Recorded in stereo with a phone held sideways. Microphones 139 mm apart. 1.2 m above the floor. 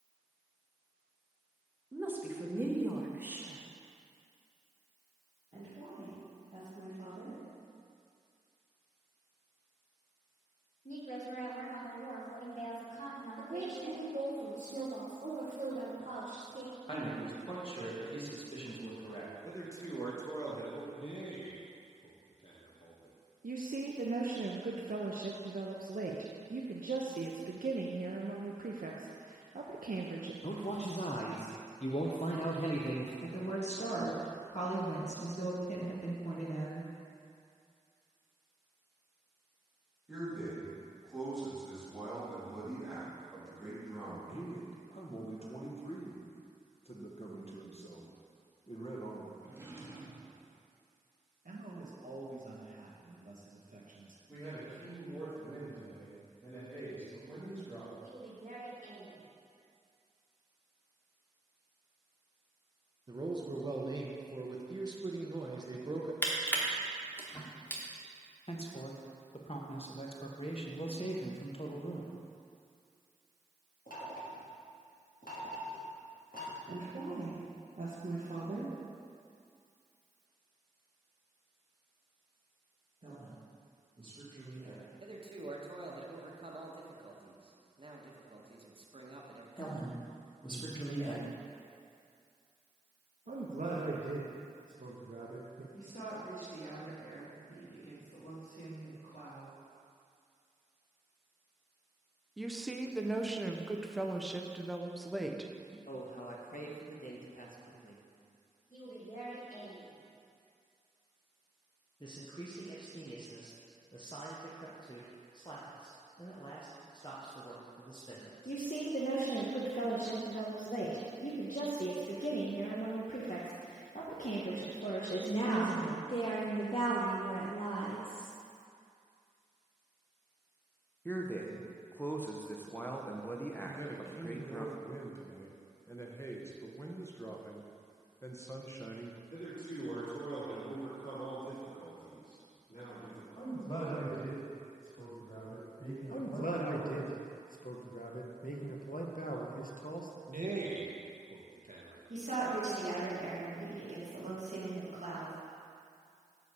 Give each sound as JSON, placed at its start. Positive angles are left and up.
{"t": 1.9, "sound": "a woman speaking", "side_deg": -15, "distance_m": 0.8}
{"t": 5.5, "sound": "a woman speaking", "side_deg": -30, "distance_m": 1.5}
{"t": 10.8, "sound": "a woman speaking", "side_deg": 65, "distance_m": 1.5}
{"t": 13.4, "sound": "a woman speaking", "side_deg": -60, "distance_m": 1.0}
{"t": 16.9, "sound": "a man speaking", "side_deg": 40, "distance_m": 1.5}
{"t": 19.4, "sound": "a man speaking", "side_deg": 20, "distance_m": 1.2}
{"t": 20.9, "sound": "a man speaking", "side_deg": 40, "distance_m": 0.8}
{"t": 23.4, "sound": "a woman speaking", "side_deg": -80, "distance_m": 0.5}
{"t": 30.4, "sound": "a man speaking", "side_deg": 55, "distance_m": 0.5}
{"t": 33.2, "sound": "a woman speaking", "side_deg": 55, "distance_m": 0.9}
{"t": 40.1, "sound": "a man speaking", "side_deg": -5, "distance_m": 2.5}
{"t": 44.3, "sound": "a man speaking", "side_deg": 50, "distance_m": 1.0}
{"t": 49.4, "sound": "a drawer", "side_deg": -20, "distance_m": 1.0}
{"t": 51.5, "sound": "a man speaking", "side_deg": -70, "distance_m": 1.3}
{"t": 54.3, "sound": "a man speaking", "side_deg": 10, "distance_m": 1.9}
{"t": 58.0, "sound": "a woman speaking", "side_deg": -75, "distance_m": 1.8}
{"t": 63.1, "sound": "a man speaking", "side_deg": -30, "distance_m": 0.6}
{"t": 66.2, "sound": "crushing", "side_deg": 15, "distance_m": 0.9}
{"t": 68.5, "sound": "a man speaking", "side_deg": 45, "distance_m": 0.8}
{"t": 73.9, "sound": "knocking", "side_deg": 85, "distance_m": 1.4}
{"t": 76.7, "sound": "a woman speaking", "side_deg": -70, "distance_m": 1.1}
{"t": 83.0, "sound": "a woman speaking", "side_deg": -40, "distance_m": 1.7}
{"t": 85.0, "sound": "a man speaking", "side_deg": -40, "distance_m": 0.9}
{"t": 89.6, "sound": "a woman speaking", "side_deg": 35, "distance_m": 1.6}
{"t": 93.3, "sound": "a man speaking", "side_deg": -65, "distance_m": 0.8}
{"t": 95.7, "sound": "a woman speaking", "side_deg": 75, "distance_m": 1.9}
{"t": 102.4, "sound": "a woman speaking", "side_deg": 0, "distance_m": 0.5}
{"t": 105.9, "sound": "a man speaking", "side_deg": 75, "distance_m": 0.9}
{"t": 108.7, "sound": "a woman speaking", "side_deg": 70, "distance_m": 2.5}
{"t": 112.0, "sound": "a man speaking", "side_deg": 35, "distance_m": 0.8}
{"t": 118.5, "sound": "a woman speaking", "side_deg": 70, "distance_m": 0.8}
{"t": 125.2, "sound": "a woman speaking", "side_deg": 40, "distance_m": 0.6}
{"t": 131.1, "sound": "a man speaking", "side_deg": 15, "distance_m": 0.7}
{"t": 133.7, "sound": "a man speaking", "side_deg": 20, "distance_m": 0.7}
{"t": 139.3, "sound": "a man speaking", "side_deg": 80, "distance_m": 2.0}
{"t": 143.3, "sound": "a man speaking", "side_deg": 45, "distance_m": 2.5}
{"t": 146.1, "sound": "a man speaking", "side_deg": 75, "distance_m": 0.7}
{"t": 150.3, "sound": "a man speaking", "side_deg": -70, "distance_m": 1.1}
{"t": 152.1, "sound": "a woman speaking", "side_deg": -60, "distance_m": 1.9}